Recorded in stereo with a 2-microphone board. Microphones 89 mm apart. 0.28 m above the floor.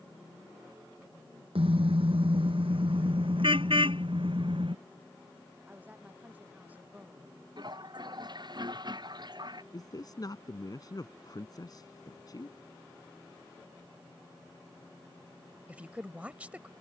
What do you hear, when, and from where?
1.6 s a car horn: 85° right; by 4.7 s 70° right (ahead or behind)
5.7 s a woman speaking: 20° right (ahead or behind)
7.6 s a toilet flushing: 50° right (ahead or behind)
9.7 s a man speaking: 45° left (ahead or behind)
15.7 s a woman speaking: 15° right (ahead or behind)